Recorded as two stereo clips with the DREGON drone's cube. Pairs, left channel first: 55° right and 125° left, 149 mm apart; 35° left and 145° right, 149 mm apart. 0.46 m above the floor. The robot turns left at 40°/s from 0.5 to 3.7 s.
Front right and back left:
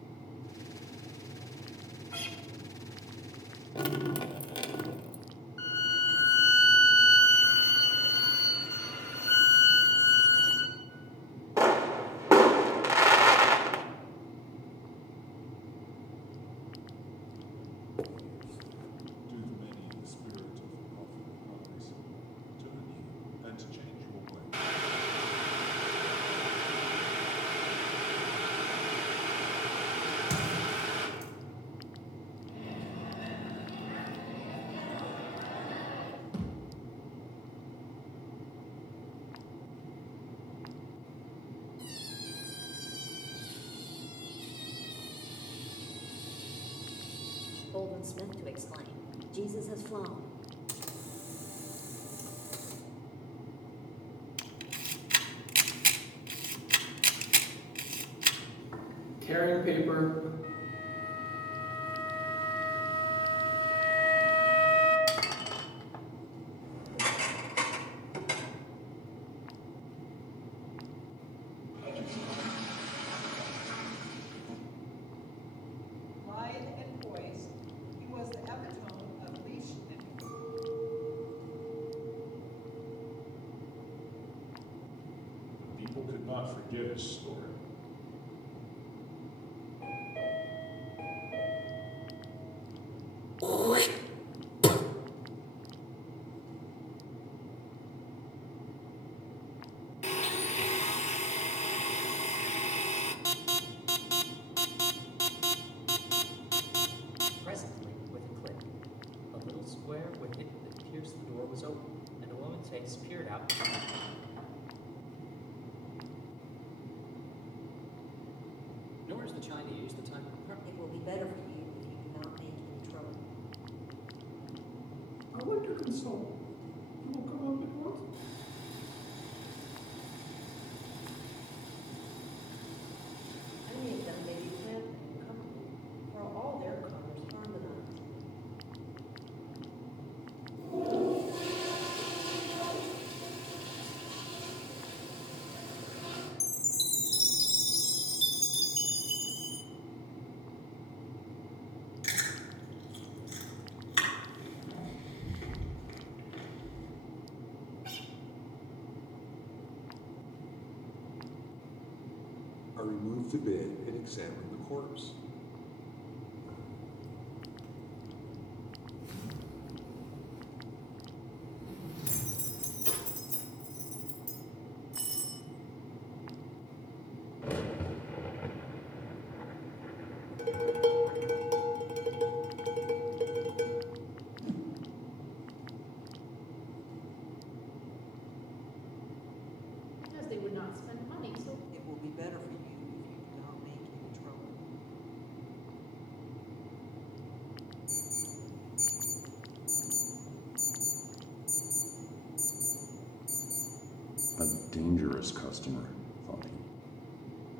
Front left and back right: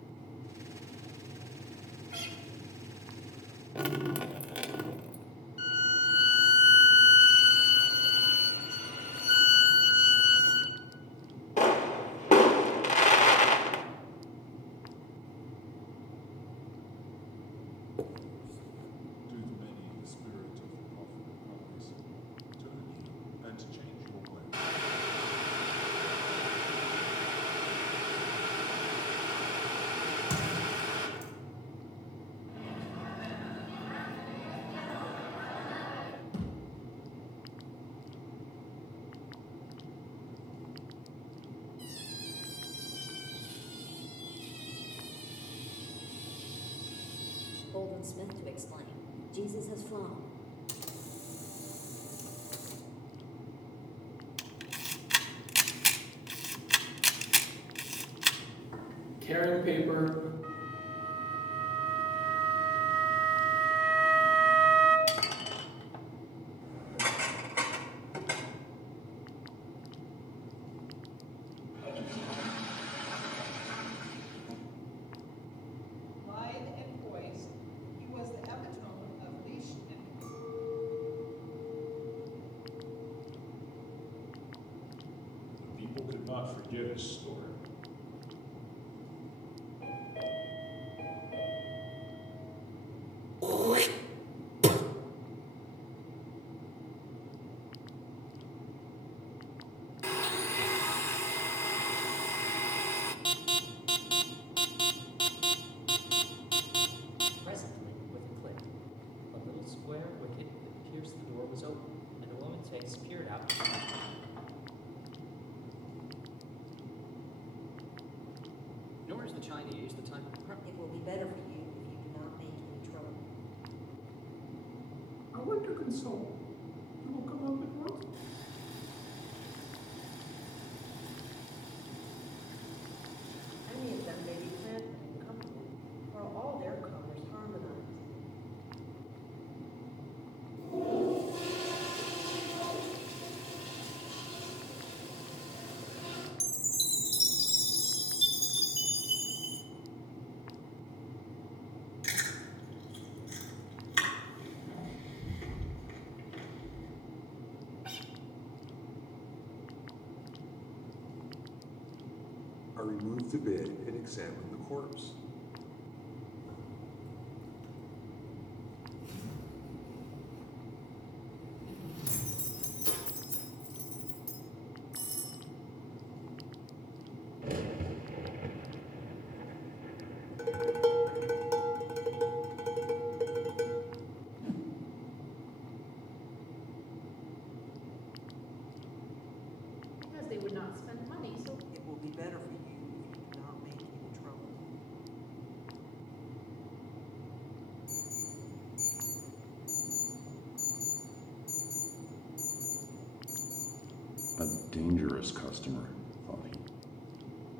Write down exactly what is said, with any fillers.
Holden Smith to explain. Jesus has flown. Carrying paper. Could not forget his story. Presently, with a click, a little square wicket that pierced the door was open, and a woman's face peered out. Nor is the Chinese the type of prep. It will be better for you if you do not make any trouble. I want to consult. You will come up at once. Any of them may be fed and comfortable, for all their colors harmonize. I removed the bed and examined the corpse. Because they would not spend money, so it will be better for you. A dangerous customer, thought he.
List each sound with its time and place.
2.1 s a guitar: 130° right, 1.7 m; by 2.4 s 140° right, 1.7 m
3.8 s dripping: 75° right, 0.7 m
5.6 s a violin: 15° left, 1.1 m
11.6 s a pop: 55° left, 0.7 m
18.0 s a finger snap: 140° right, 0.8 m
19.3 s a man speaking: 85° left, 2.0 m
24.5 s boiling: 155° left, 3.5 m
30.1 s a crack: 15° right, 3 m
32.5 s a microwave: 35° right, 1.4 m
36.3 s a thud: 65° left, 4.5 m
41.8 s a squeak: straight behind, 1.8 m
47.7 s a woman speaking: 25° left, 1.6 m
50.7 s a camera shutter: 55° left, 1.3 m
54.4 s a camera shutter: 125° left, 0.5 m
58.6 s tearing paper: 10° left, 2.5 m
60.4 s a flute: 5° right, 1.7 m
65.1 s dishes clattering: 5° left, 0.8 m
66.6 s dishes clattering: 140° left, 1.8 m
71.7 s a toilet flushing: 110° left, 2 m
76.2 s a woman speaking: 55° left, 3.5 m
80.2 s a clink: 15° left, 5.5 m
85.6 s a man speaking: 70° left, 3 m
89.8 s a chime: 20° left, 5.5 m
93.4 s throat clearing: 110° right, 0.6 m
100.0 s a blender: 35° right, 0.6 m
103.2 s an alarm: straight ahead, 0.6 m
107.4 s a man speaking: 175° left, 2.0 m
113.5 s dishes clattering: 110° left, 2.5 m
119.0 s a man speaking: 140° left, 1.8 m
120.7 s a woman speaking: 10° right, 1.8 m
125.3 s a man speaking: 20° right, 2.5 m
128.1 s boiling: 5° right, 5 m
133.7 s a woman speaking: 140° left, 2.5 m
140.6 s a toilet flushing: 75° left, 3 m
146.4 s a chime: 15° right, 0.8 m
152.0 s chewing: 5° right, 3 m
157.8 s a guitar: 135° left, 1.6 m
162.8 s a man speaking: 30° right, 1.0 m
166.4 s a zipper: 65° left, 4 m
172.1 s keys jangling: 15° right, 4.5 m
174.9 s a doorbell: 155° left, 3 m
177.4 s a crack: 135° right, 0.5 m
180.4 s dishes clattering: 145° left, 1.0 m
184.4 s a whoosh: 110° left, 1.9 m
190.0 s a woman speaking: 25° right, 1.4 m
191.7 s a woman speaking: 150° left, 0.9 m
197.9 s an alarm: 120° left, 4.5 m
204.4 s a man speaking: 25° right, 0.7 m